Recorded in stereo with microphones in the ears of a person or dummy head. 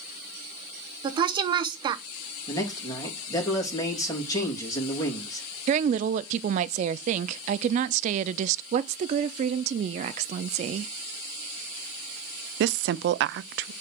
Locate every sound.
1.0 s a woman speaking: 25° right (ahead or behind), 0.8 m
2.5 s a man speaking: 25° left (ahead or behind), 3 m
5.7 s a woman speaking: 45° right (ahead or behind), 0.6 m
8.7 s a woman speaking: 40° right (ahead or behind), 0.5 m
12.6 s a woman speaking: 70° right (ahead or behind), 0.5 m